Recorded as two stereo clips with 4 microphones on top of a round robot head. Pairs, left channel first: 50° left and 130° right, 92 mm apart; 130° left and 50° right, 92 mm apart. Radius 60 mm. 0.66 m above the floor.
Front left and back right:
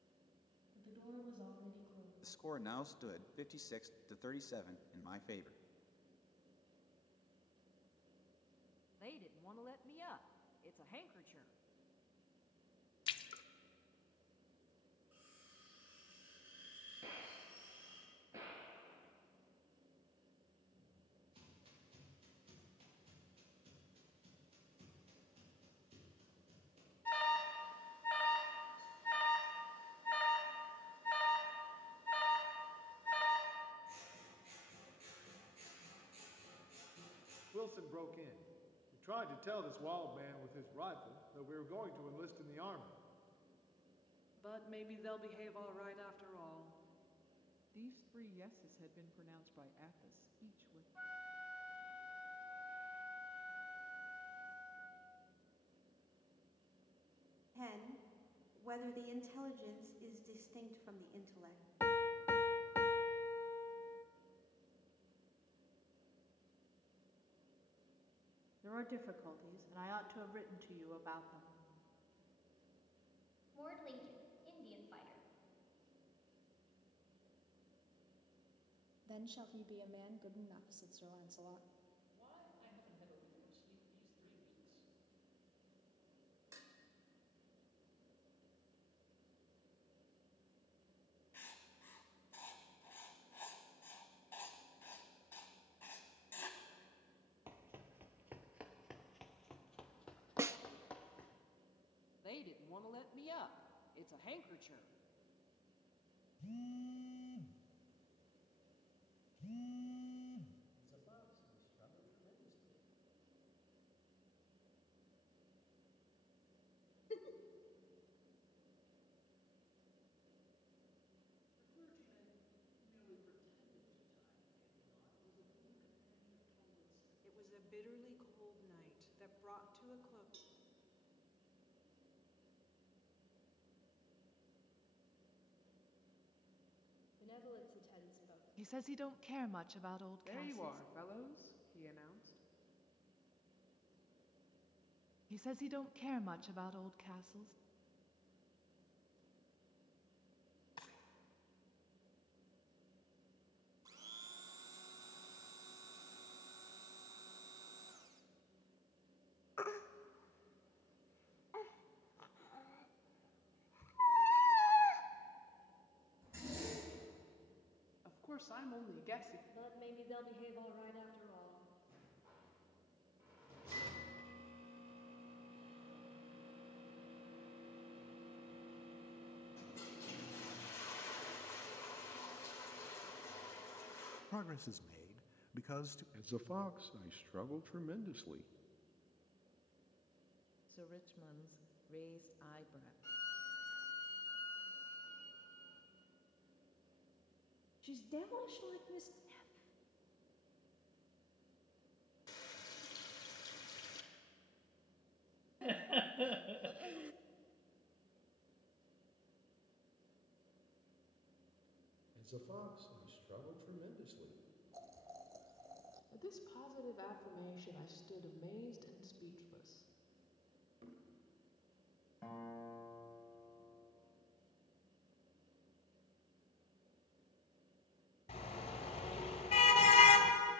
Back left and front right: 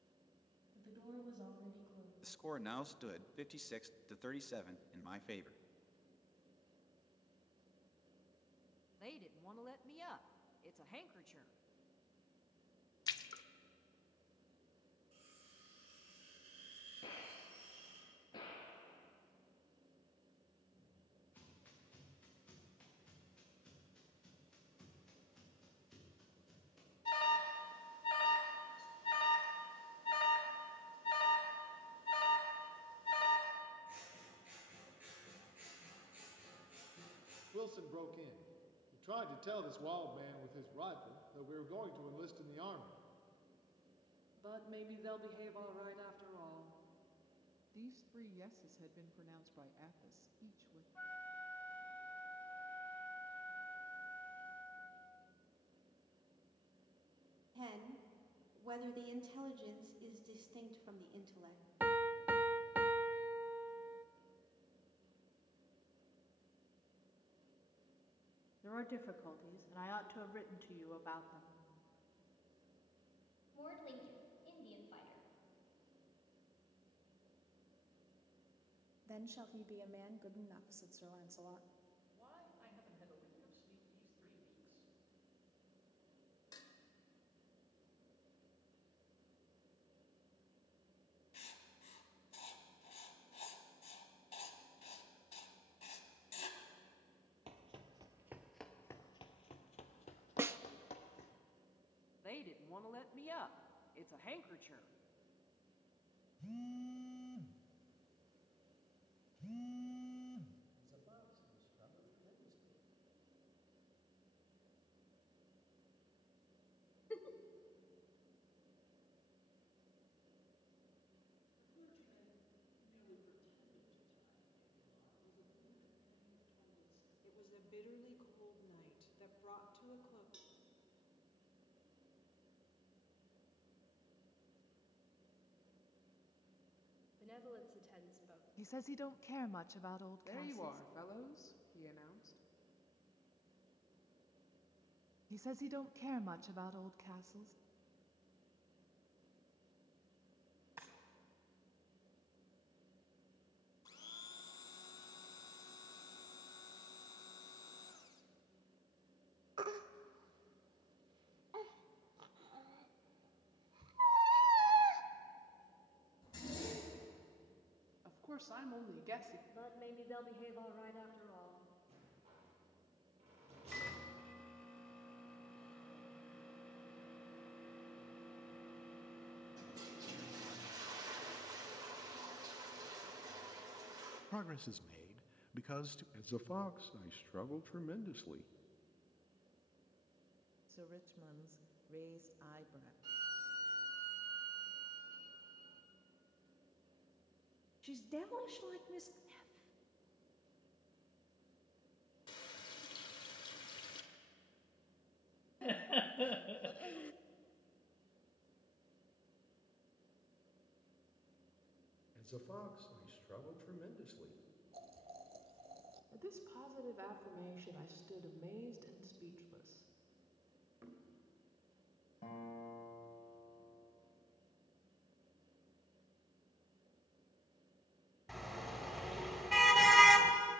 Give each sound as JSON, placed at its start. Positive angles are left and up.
{"t": 0.8, "sound": "a woman speaking", "azimuth_deg": -95, "distance_m": 4.0}
{"t": 2.2, "sound": "a man speaking", "azimuth_deg": 40, "distance_m": 0.7}
{"t": 9.0, "sound": "a woman speaking", "azimuth_deg": 55, "distance_m": 0.7}
{"t": 13.1, "sound": "a splash", "azimuth_deg": 85, "distance_m": 0.6}
{"t": 15.1, "sound": "cutlery clinking", "azimuth_deg": -60, "distance_m": 6.0}
{"t": 17.0, "sound": "a gunshot", "azimuth_deg": 170, "distance_m": 4.0}
{"t": 20.7, "sound": "footsteps", "azimuth_deg": -160, "distance_m": 8.5}
{"t": 27.1, "sound": "an alarm", "azimuth_deg": 120, "distance_m": 4.0}
{"t": 33.9, "sound": "scissors", "azimuth_deg": -125, "distance_m": 10.0}
{"t": 37.5, "sound": "a man speaking", "azimuth_deg": -65, "distance_m": 1.3}
{"t": 44.4, "sound": "a woman speaking", "azimuth_deg": -35, "distance_m": 1.8}
{"t": 47.7, "sound": "a woman speaking", "azimuth_deg": -80, "distance_m": 0.9}
{"t": 51.0, "sound": "a flute", "azimuth_deg": 170, "distance_m": 1.1}
{"t": 57.5, "sound": "a woman speaking", "azimuth_deg": -70, "distance_m": 1.9}
{"t": 61.8, "sound": "a piano", "azimuth_deg": 5, "distance_m": 0.7}
{"t": 68.6, "sound": "a woman speaking", "azimuth_deg": 180, "distance_m": 1.5}
{"t": 73.5, "sound": "a woman speaking", "azimuth_deg": 140, "distance_m": 4.5}
{"t": 79.1, "sound": "a woman speaking", "azimuth_deg": -110, "distance_m": 1.2}
{"t": 82.2, "sound": "a man speaking", "azimuth_deg": -120, "distance_m": 3.5}
{"t": 86.5, "sound": "dishes clattering", "azimuth_deg": 175, "distance_m": 1.9}
{"t": 91.3, "sound": "writing", "azimuth_deg": 120, "distance_m": 1.9}
{"t": 97.5, "sound": "running footsteps", "azimuth_deg": -65, "distance_m": 0.9}
{"t": 100.4, "sound": "a snare drum", "azimuth_deg": -95, "distance_m": 0.7}
{"t": 102.2, "sound": "a woman speaking", "azimuth_deg": 60, "distance_m": 1.1}
{"t": 106.4, "sound": "a phone buzzing", "azimuth_deg": 45, "distance_m": 0.7}
{"t": 110.8, "sound": "a man speaking", "azimuth_deg": -5, "distance_m": 4.5}
{"t": 117.1, "sound": "a giggle", "azimuth_deg": 55, "distance_m": 1.5}
{"t": 121.6, "sound": "a woman speaking", "azimuth_deg": 125, "distance_m": 7.5}
{"t": 127.2, "sound": "a woman speaking", "azimuth_deg": 140, "distance_m": 2.0}
{"t": 130.3, "sound": "a cowbell", "azimuth_deg": -130, "distance_m": 1.9}
{"t": 137.2, "sound": "a woman speaking", "azimuth_deg": 30, "distance_m": 2.5}
{"t": 138.6, "sound": "a woman speaking", "azimuth_deg": 155, "distance_m": 0.6}
{"t": 140.2, "sound": "a woman speaking", "azimuth_deg": 110, "distance_m": 1.4}
{"t": 145.3, "sound": "a woman speaking", "azimuth_deg": -60, "distance_m": 0.6}
{"t": 150.8, "sound": "a drawer", "azimuth_deg": 10, "distance_m": 2.0}
{"t": 153.8, "sound": "a blender", "azimuth_deg": 180, "distance_m": 1.0}
{"t": 159.6, "sound": "a baby crying", "azimuth_deg": -15, "distance_m": 0.8}
{"t": 166.2, "sound": "a zipper", "azimuth_deg": 170, "distance_m": 5.5}
{"t": 168.1, "sound": "a woman speaking", "azimuth_deg": -5, "distance_m": 1.7}
{"t": 169.5, "sound": "a woman speaking", "azimuth_deg": 65, "distance_m": 2.5}
{"t": 171.9, "sound": "a rattle", "azimuth_deg": -65, "distance_m": 9.0}
{"t": 173.7, "sound": "a microwave", "azimuth_deg": -150, "distance_m": 2.0}
{"t": 179.6, "sound": "a toilet flushing", "azimuth_deg": -10, "distance_m": 2.5}
{"t": 184.3, "sound": "a man speaking", "azimuth_deg": 70, "distance_m": 0.6}
{"t": 186.1, "sound": "a man speaking", "azimuth_deg": 175, "distance_m": 0.8}
{"t": 190.7, "sound": "a woman speaking", "azimuth_deg": -10, "distance_m": 0.8}
{"t": 193.0, "sound": "a violin", "azimuth_deg": -10, "distance_m": 4.0}
{"t": 197.8, "sound": "a woman speaking", "azimuth_deg": 40, "distance_m": 1.1}
{"t": 199.3, "sound": "whispering", "azimuth_deg": 10, "distance_m": 0.8}
{"t": 202.3, "sound": "a running tap", "azimuth_deg": 95, "distance_m": 1.7}
{"t": 205.6, "sound": "laughter", "azimuth_deg": 180, "distance_m": 0.8}
{"t": 212.2, "sound": "a man speaking", "azimuth_deg": -155, "distance_m": 2.5}
{"t": 214.7, "sound": "boiling", "azimuth_deg": -70, "distance_m": 1.0}
{"t": 216.1, "sound": "a woman speaking", "azimuth_deg": 10, "distance_m": 1.9}
{"t": 220.8, "sound": "knocking", "azimuth_deg": -115, "distance_m": 2.5}
{"t": 222.2, "sound": "a guitar", "azimuth_deg": 130, "distance_m": 5.0}
{"t": 228.3, "sound": "a car horn", "azimuth_deg": 35, "distance_m": 2.5}